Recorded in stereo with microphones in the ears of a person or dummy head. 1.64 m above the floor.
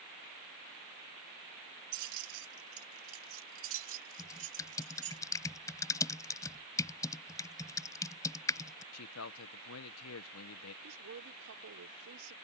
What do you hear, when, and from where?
1.9 s keys jangling: 55° right (ahead or behind); by 5.2 s 35° right (ahead or behind)
4.2 s typing on a keyboard: 20° left (ahead or behind)
8.9 s a man speaking: 90° left
10.8 s a woman speaking: 75° right (ahead or behind)